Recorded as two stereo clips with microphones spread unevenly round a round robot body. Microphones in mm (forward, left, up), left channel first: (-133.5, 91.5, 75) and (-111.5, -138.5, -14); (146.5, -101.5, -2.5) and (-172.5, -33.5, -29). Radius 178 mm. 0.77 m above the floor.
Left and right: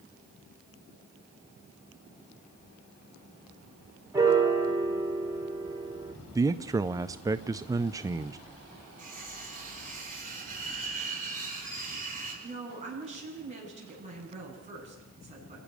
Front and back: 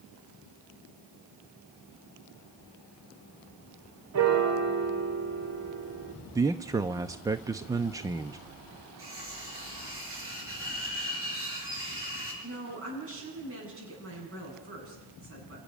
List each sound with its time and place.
4.1 s a piano: 155° right, 2.5 m
6.3 s a man speaking: 125° right, 0.5 m
9.0 s cutlery clinking: 140° right, 7 m
12.4 s a woman speaking: 145° right, 9 m